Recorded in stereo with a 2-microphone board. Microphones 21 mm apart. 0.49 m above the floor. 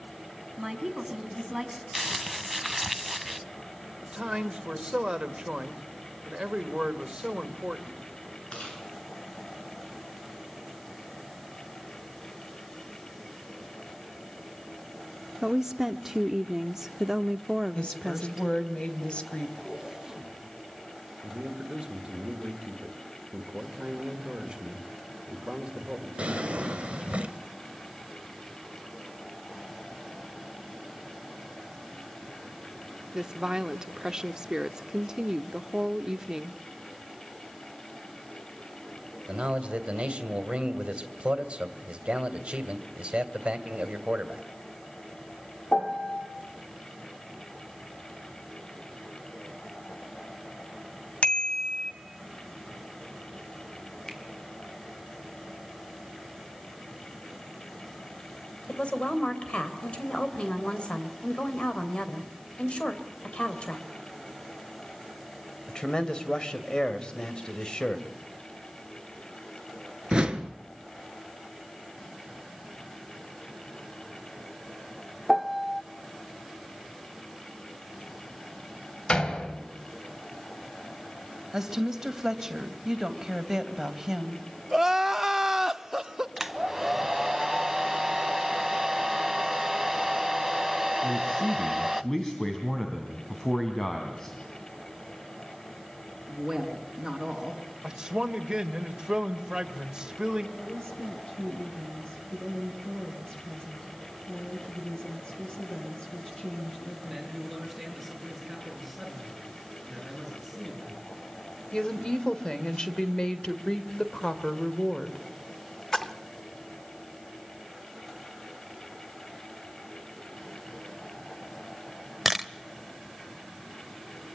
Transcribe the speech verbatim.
My people seem to dislike... The times were so out of joint, and every word was so important. But we spent two evenings with only four of us present. His first word made Miss Greek. He introduced me to a new gatekeeper, who quite kindly encouraged me and promised to help me. This violent oppression of spirits continued the whole evening. The knowledge that the nation will ring with its plaudits of his gallant achievement is half the backing of your quarterback. It was a well-marked path entering the opening on one side and going out on the other. In short, a cattle track. A tremendous rush of air snatched at his shirt. As to Mister Fletcher, you don't care a bit about him. Leastways one of them before he dies. Well, not all. I swung again and it fell in fragments, spilling. We spent two evenings with only four of us present, prior to the disastrous events which changed everything. Then you will understand that something has happened suddenly, that I wasn't seeing. He is an evil thing and should be made to reap the proper reward.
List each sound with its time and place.
0.6 s a woman speaking: 15° right (ahead or behind), 4 m
1.9 s crumpling: 5° right (ahead or behind), 0.8 m
4.0 s a man speaking: 40° right (ahead or behind), 2 m
8.5 s chewing: 70° left (ahead or behind), 8 m
15.4 s a woman speaking: 15° right (ahead or behind), 0.8 m
17.8 s a woman speaking: 55° left (ahead or behind), 3 m
19.6 s a zipper: 25° right (ahead or behind), 3.5 m
21.2 s a man speaking: 30° right (ahead or behind), 2.5 m
26.2 s a drawer: 70° right (ahead or behind), 2 m
33.1 s a woman speaking: 30° right (ahead or behind), 0.8 m
39.3 s a man speaking: 60° right (ahead or behind), 2 m
45.7 s a piano: 50° left (ahead or behind), 5 m
51.2 s a bicycle bell: 80° left, 2 m
54.1 s a finger snap: 35° left (ahead or behind), 4 m
58.7 s a woman speaking: 65° left (ahead or behind), 2.5 m
65.7 s a man speaking: 40° left (ahead or behind), 2.5 m
70.1 s a whoosh: 50° right (ahead or behind), 1.4 m
75.3 s a piano: centre (ahead or behind), 0.7 m
79.1 s a door slam: 45° left (ahead or behind), 2 m
81.5 s a woman speaking: 20° right (ahead or behind), 3 m
84.7 s crying: 20° right (ahead or behind), 0.9 m
86.4 s a hair dryer: 15° right (ahead or behind), 0.8 m
91.0 s a man speaking: 20° left (ahead or behind), 3 m
96.3 s a woman speaking: 10° right (ahead or behind), 4 m
97.8 s a man speaking: 30° right (ahead or behind), 2 m
100.5 s a woman speaking: 50° left (ahead or behind), 9 m
107.1 s a man speaking: 5° left (ahead or behind), 8.5 m
111.7 s a woman speaking: 35° left (ahead or behind), 2 m
115.9 s a splash: 25° left (ahead or behind), 1.0 m
122.2 s a camera shutter: 5° right (ahead or behind), 1.2 m